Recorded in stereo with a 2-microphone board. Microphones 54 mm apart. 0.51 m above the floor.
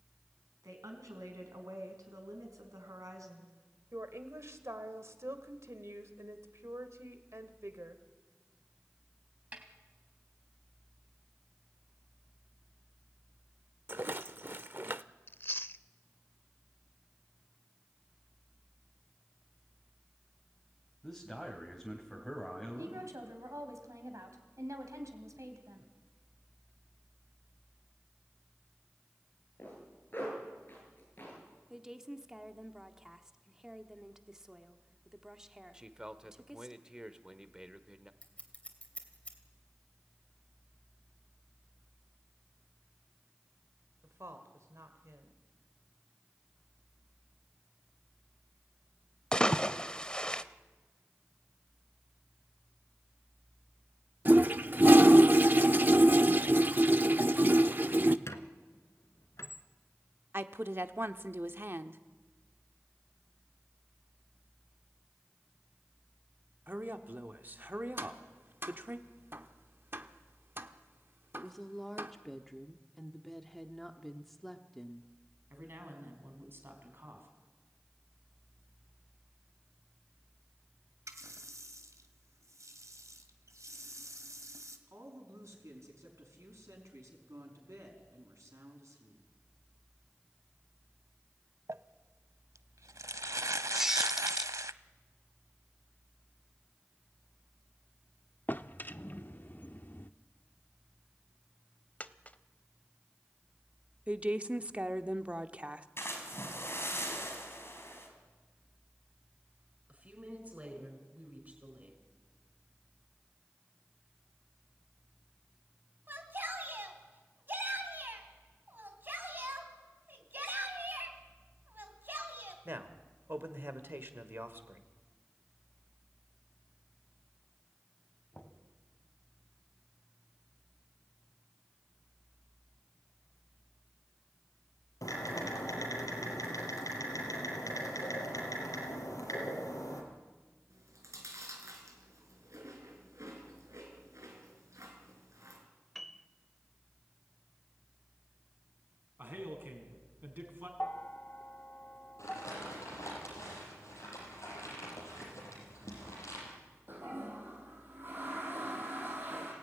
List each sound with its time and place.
0.6 s a woman speaking: 80° right, 5 m
3.9 s a woman speaking: 55° right (ahead or behind), 1.8 m
9.5 s a snare drum: 25° right (ahead or behind), 3.5 m
13.9 s a rattle: 40° right (ahead or behind), 0.7 m
15.3 s chewing: 40° left (ahead or behind), 0.5 m
21.0 s a man speaking: 5° right (ahead or behind), 2.5 m
22.8 s a woman speaking: 65° right (ahead or behind), 3.5 m
29.6 s a zipper: 35° left (ahead or behind), 9.5 m
31.7 s a woman speaking: 10° right (ahead or behind), 1.4 m
35.7 s a man speaking: 15° right (ahead or behind), 1.3 m
38.2 s scissors: 25° left (ahead or behind), 2.5 m
44.0 s a woman speaking: 60° right (ahead or behind), 1.8 m
49.3 s a splash: 15° left (ahead or behind), 0.7 m
54.2 s a toilet flushing: 35° right (ahead or behind), 0.6 m
58.3 s a squeak: 55° left (ahead or behind), 1.4 m
60.3 s a woman speaking: 40° right (ahead or behind), 0.9 m
66.7 s a woman speaking: 35° right (ahead or behind), 1.4 m
68.0 s tapping: 40° right (ahead or behind), 1.1 m
71.3 s a woman speaking: 5° left (ahead or behind), 1.0 m
75.5 s a man speaking: 40° right (ahead or behind), 4.5 m
81.1 s a running tap: 70° right (ahead or behind), 1.8 m
84.9 s a woman speaking: 60° right (ahead or behind), 5.5 m
91.7 s crumpling: 70° right (ahead or behind), 0.7 m
93.7 s a squeak: 5° right (ahead or behind), 0.7 m
98.5 s a drawer: 35° left (ahead or behind), 0.6 m
102.0 s a dropped coin: 25° left (ahead or behind), 0.7 m
104.1 s a woman speaking: 20° right (ahead or behind), 0.9 m
106.0 s a splash: 45° left (ahead or behind), 4.5 m
109.9 s a woman speaking: 25° right (ahead or behind), 5.5 m
116.1 s a shout: 40° right (ahead or behind), 3.5 m
122.7 s a man speaking: 40° right (ahead or behind), 2.0 m
128.3 s knocking: 25° left (ahead or behind), 2.5 m
135.0 s typing on a keyboard: 80° left, 5 m
140.7 s chewing: 60° right (ahead or behind), 4.5 m
145.9 s a piano: 5° left (ahead or behind), 1.0 m
149.2 s a man speaking: 40° right (ahead or behind), 5 m
150.8 s a bell: 20° left (ahead or behind), 0.6 m
152.2 s crumpling: 60° left (ahead or behind), 7.5 m
156.9 s a toilet flushing: 40° right (ahead or behind), 6 m